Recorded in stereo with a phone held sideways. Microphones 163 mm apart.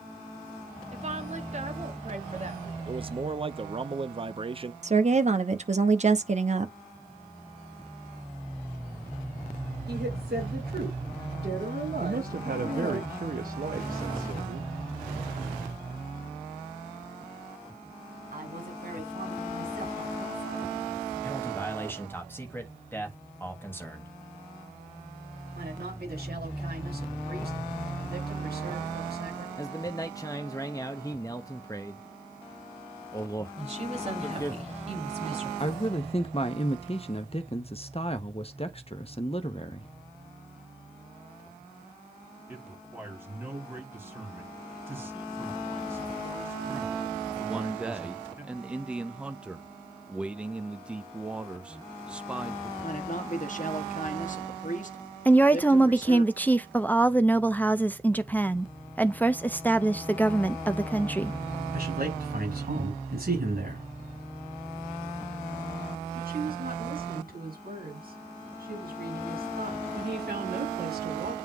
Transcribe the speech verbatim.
If I'm like that, I won't pray for that. It was more like the rumble and vibration. Sergei Ivanovich was only just getting up. He had said the truth. Dead or alive. He must have had a very curious life, said Sylvie. I wasn't very fond of myself. Penalty violation, top secret, death, all concerned. Might it not be the shallow kindness of the priest, the victim reserved for the sacrament? As the midnight chimes rang out, he knelt and prayed. Oh Lord. And she was unhappy. He was miserable. I really think my imitation of Dickens' style was dexterous and literary. It requires no great discernment to see from One day, an Indian hunter, wading in the deep waters, spied the... Might it not be the shallow kindness of the priest? And Yoritomo became the chief of all the noble houses in Japan, and first established the government of the country. I should like to find his home and see him there. But she was not listening to his words. She was reading his thoughts, and he found no place to walk.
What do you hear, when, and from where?
0.9 s a woman speaking: 45° right (ahead or behind), 1.2 m
2.9 s a man speaking: 35° right (ahead or behind), 0.6 m
4.8 s a woman speaking: 45° right (ahead or behind), 0.9 m
9.9 s a woman speaking: 85° right, 7 m
12.0 s a man speaking: 60° right (ahead or behind), 0.7 m
18.3 s a woman speaking: 65° right (ahead or behind), 4.5 m
21.2 s a man speaking: 15° left (ahead or behind), 1.5 m
25.5 s a man speaking: 85° right, 6 m
29.6 s a man speaking: 20° left (ahead or behind), 0.6 m
33.6 s a woman speaking: 45° right (ahead or behind), 2.5 m
35.6 s a man speaking: 40° left (ahead or behind), 0.7 m
42.5 s a man speaking: 15° right (ahead or behind), 2 m
47.4 s a man speaking: 5° right (ahead or behind), 0.7 m
52.8 s a man speaking: 55° left (ahead or behind), 1.3 m
55.2 s a woman speaking: 10° left (ahead or behind), 0.7 m
61.7 s a man speaking: 70° right (ahead or behind), 5.5 m
66.2 s a woman speaking: 70° right (ahead or behind), 7.5 m
69.9 s a woman speaking: 80° right, 7 m